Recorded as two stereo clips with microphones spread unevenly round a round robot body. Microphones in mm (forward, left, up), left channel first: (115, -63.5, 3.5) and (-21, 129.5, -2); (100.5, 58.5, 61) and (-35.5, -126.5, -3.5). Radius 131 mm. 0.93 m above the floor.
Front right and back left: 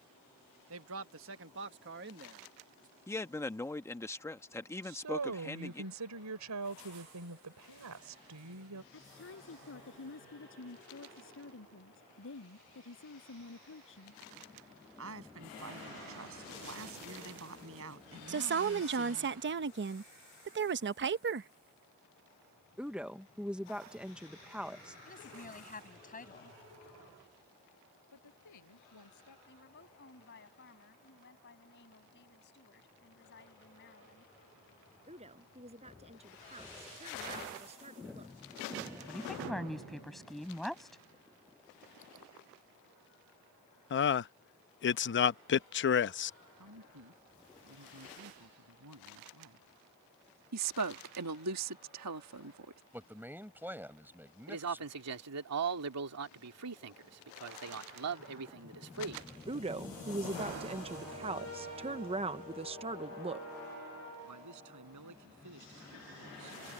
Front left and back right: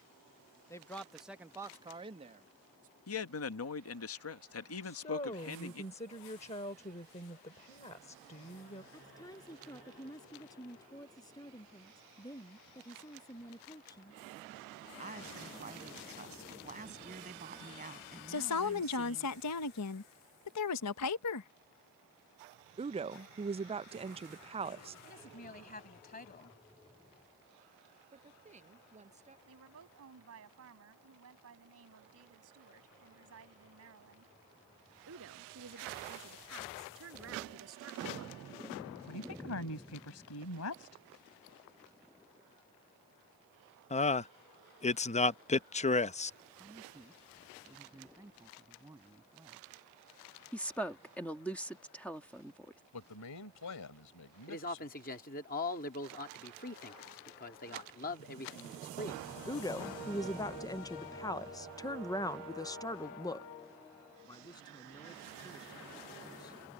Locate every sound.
0.7 s a man speaking: 140° left; by 3.0 s 175° right
3.1 s a man speaking: 25° left
4.8 s a woman speaking: 120° left
8.9 s a woman speaking: 20° right
15.0 s a woman speaking: 170° left
18.3 s a woman speaking: 85° left
22.8 s a woman speaking: 150° right
25.1 s a woman speaking: straight ahead
28.1 s a woman speaking: 65° right
29.5 s a woman speaking: 105° right
35.1 s a woman speaking: 165° right
39.1 s a woman speaking: 35° left
43.9 s a man speaking: 15° right
46.6 s a man speaking: 155° left
50.5 s a woman speaking: 145° left
52.9 s a man speaking: 45° left
54.5 s a man speaking: 115° left
59.5 s a woman speaking: 145° left
64.2 s a man speaking: 130° left